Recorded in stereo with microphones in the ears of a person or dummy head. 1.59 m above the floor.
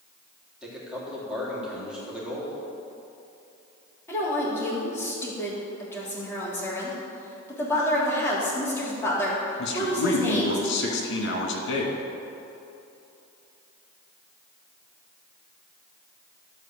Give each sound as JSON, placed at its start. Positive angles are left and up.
{"t": 0.6, "sound": "a man speaking", "side_deg": -5, "distance_m": 3.5}
{"t": 4.1, "sound": "a woman speaking", "side_deg": 15, "distance_m": 3.0}
{"t": 9.6, "sound": "a man speaking", "side_deg": 70, "distance_m": 2.5}